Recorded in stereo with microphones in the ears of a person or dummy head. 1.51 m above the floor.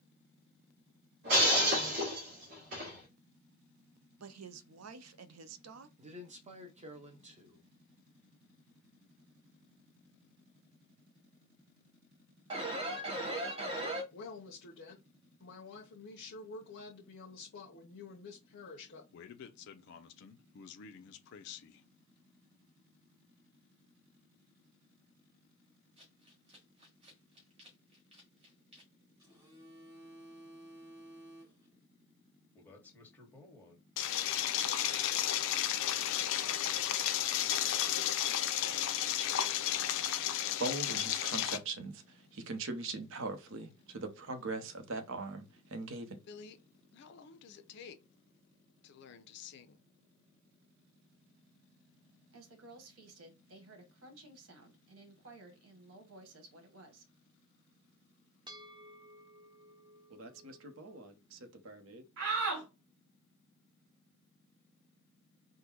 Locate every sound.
1.2 s breaking glass: 55° right (ahead or behind), 1.8 m
4.2 s a woman speaking: 85° right, 0.5 m
6.0 s a man speaking: 35° right (ahead or behind), 0.7 m
12.5 s an alarm: 30° right (ahead or behind), 1.1 m
14.1 s a woman speaking: 65° left (ahead or behind), 0.9 m
19.1 s a man speaking: 60° left (ahead or behind), 0.5 m
26.0 s crumpling: 30° right (ahead or behind), 1.5 m
29.2 s a phone buzzing: 20° right (ahead or behind), 1.6 m
32.5 s a man speaking: 10° left (ahead or behind), 1.6 m
34.0 s boiling: 65° left (ahead or behind), 0.6 m
40.6 s a man speaking: 70° right (ahead or behind), 0.8 m
46.3 s a woman speaking: 60° left (ahead or behind), 0.7 m
52.3 s a woman speaking: 85° right, 1.4 m
58.5 s a bell: 20° right (ahead or behind), 0.6 m
60.1 s a man speaking: 75° right (ahead or behind), 0.8 m
62.2 s a shout: 75° right (ahead or behind), 1.6 m